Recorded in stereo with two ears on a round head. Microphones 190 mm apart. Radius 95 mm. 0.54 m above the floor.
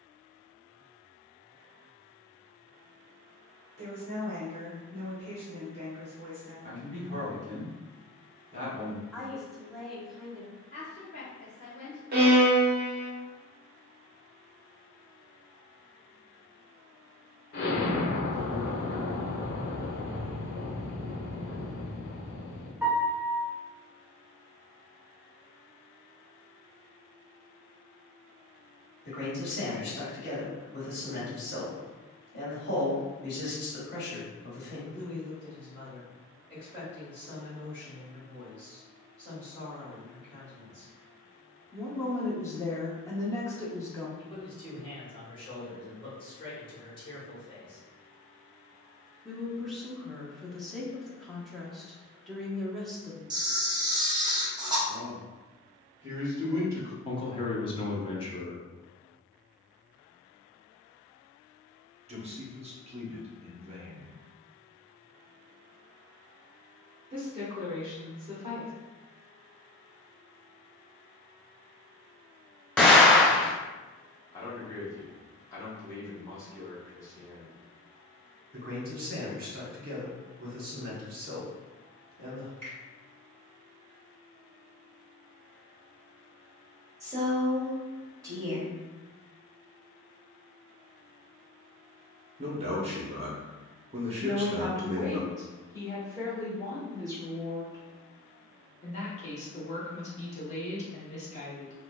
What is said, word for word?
There was no anger, no impatience in Banker's voice now. I can be her again. That one. I used to lay kind of. After breakfast, I went to the. The grains of sand are stuck together with a cement of silk, and the hull resists the pressure of the finger. Louis looked at his mother, expecting some emotion in her voice, some sorrow in her countenance. One moment it was there, and the next it was gone. He put his two hands on her shoulders and looked straight into her tearful face. We will pursue her for the sake of the contrast during the rest of... Ah, here is De Winter. Uncle Harry was no adventurer. Josephus pleaded in vain. This declaration sufficed. I don't agree with you. I don't believe in muscular Christianity. The grains of sand are stuck together with a cement of silk, and the... So dear. No doubt she thought. When the ship Knowing stopped how to wait, up, he had fairly won his reward. In that case, the work must be delayed and misguided.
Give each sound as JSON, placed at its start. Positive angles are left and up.
{"t": 3.8, "sound": "a woman speaking", "side_deg": -30, "distance_m": 1.5}
{"t": 6.6, "sound": "a man speaking", "side_deg": -35, "distance_m": 1.8}
{"t": 9.1, "sound": "a woman speaking", "side_deg": 0, "distance_m": 0.8}
{"t": 10.7, "sound": "a woman speaking", "side_deg": 35, "distance_m": 1.0}
{"t": 12.1, "sound": "a violin", "side_deg": -45, "distance_m": 0.9}
{"t": 17.5, "sound": "an explosion", "side_deg": 45, "distance_m": 1.0}
{"t": 22.8, "sound": "a piano", "side_deg": -10, "distance_m": 1.1}
{"t": 29.1, "sound": "a man speaking", "side_deg": 50, "distance_m": 1.4}
{"t": 34.9, "sound": "a woman speaking", "side_deg": -15, "distance_m": 1.6}
{"t": 41.7, "sound": "a woman speaking", "side_deg": 15, "distance_m": 0.7}
{"t": 44.2, "sound": "a man speaking", "side_deg": 25, "distance_m": 1.3}
{"t": 49.2, "sound": "a woman speaking", "side_deg": 0, "distance_m": 0.7}
{"t": 53.3, "sound": "a camera shutter", "side_deg": -20, "distance_m": 0.7}
{"t": 54.9, "sound": "a man speaking", "side_deg": -15, "distance_m": 1.6}
{"t": 57.0, "sound": "a man speaking", "side_deg": 25, "distance_m": 0.7}
{"t": 62.1, "sound": "a man speaking", "side_deg": -30, "distance_m": 0.8}
{"t": 67.1, "sound": "a woman speaking", "side_deg": -20, "distance_m": 1.0}
{"t": 72.8, "sound": "an explosion", "side_deg": 10, "distance_m": 1.3}
{"t": 74.3, "sound": "a man speaking", "side_deg": 15, "distance_m": 1.0}
{"t": 78.5, "sound": "a man speaking", "side_deg": -45, "distance_m": 1.1}
{"t": 82.6, "sound": "a finger snap", "side_deg": -35, "distance_m": 1.9}
{"t": 87.0, "sound": "a woman speaking", "side_deg": -15, "distance_m": 1.8}
{"t": 92.4, "sound": "a man speaking", "side_deg": -30, "distance_m": 0.6}
{"t": 94.2, "sound": "a woman speaking", "side_deg": -15, "distance_m": 2.0}
{"t": 98.8, "sound": "a woman speaking", "side_deg": 35, "distance_m": 1.1}